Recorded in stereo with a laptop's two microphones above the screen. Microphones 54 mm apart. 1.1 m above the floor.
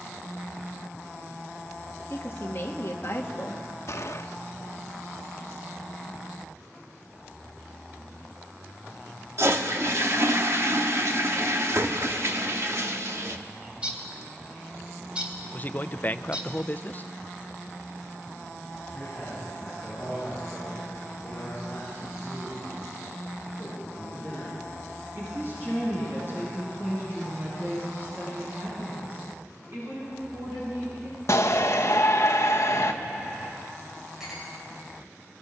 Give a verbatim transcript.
Secrecy may be advisable. Was he going to bankrupt the whole business? If this journey had taken place during my days of studying happiness, it would have afforded me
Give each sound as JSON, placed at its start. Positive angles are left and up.
{"t": 2.1, "sound": "a woman speaking", "side_deg": 45, "distance_m": 2.0}
{"t": 3.9, "sound": "a gunshot", "side_deg": 55, "distance_m": 0.9}
{"t": 9.4, "sound": "a toilet flushing", "side_deg": -55, "distance_m": 1.1}
{"t": 13.6, "sound": "a bird", "side_deg": -15, "distance_m": 2.0}
{"t": 15.5, "sound": "a man speaking", "side_deg": 30, "distance_m": 0.6}
{"t": 18.9, "sound": "a man speaking", "side_deg": 15, "distance_m": 8.0}
{"t": 25.1, "sound": "a woman speaking", "side_deg": -40, "distance_m": 9.5}
{"t": 31.3, "sound": "a shout", "side_deg": 55, "distance_m": 1.5}
{"t": 34.2, "sound": "a clink", "side_deg": -5, "distance_m": 4.5}